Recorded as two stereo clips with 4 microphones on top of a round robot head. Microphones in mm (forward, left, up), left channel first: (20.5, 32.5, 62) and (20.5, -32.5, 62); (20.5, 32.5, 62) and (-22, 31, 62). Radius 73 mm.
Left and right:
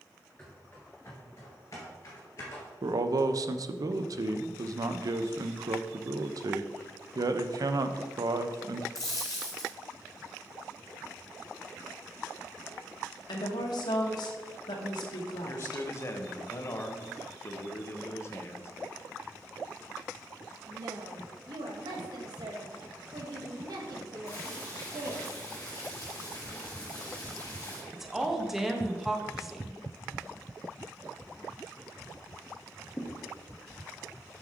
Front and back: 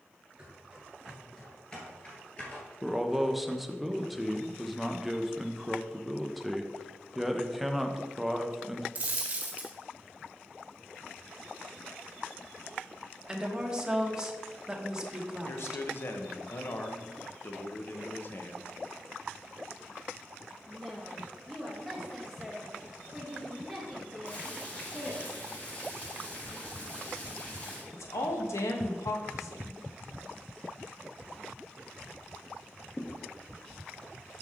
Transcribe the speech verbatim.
For although sensibility does not give incorruptibility, yet it cannot deprive and And of ourselves, let me speak last. Here stood his enemy, unarmed, delivered into his hand. No, you are less than a servant, for doing nothing for your good. It's all damn hypocrisy.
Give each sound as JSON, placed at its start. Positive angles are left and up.
{"t": 0.4, "sound": "running footsteps", "azimuth_deg": 155, "distance_m": 1.2}
{"t": 2.8, "sound": "a man speaking", "azimuth_deg": -90, "distance_m": 0.6}
{"t": 8.9, "sound": "a dropped coin", "azimuth_deg": 135, "distance_m": 0.6}
{"t": 13.3, "sound": "a woman speaking", "azimuth_deg": 110, "distance_m": 1.1}
{"t": 15.4, "sound": "a man speaking", "azimuth_deg": 40, "distance_m": 0.8}
{"t": 20.7, "sound": "a woman speaking", "azimuth_deg": -85, "distance_m": 1.4}
{"t": 24.3, "sound": "boiling", "azimuth_deg": 60, "distance_m": 3.5}
{"t": 27.9, "sound": "a woman speaking", "azimuth_deg": -5, "distance_m": 1.0}
{"t": 33.0, "sound": "a thud", "azimuth_deg": 50, "distance_m": 0.6}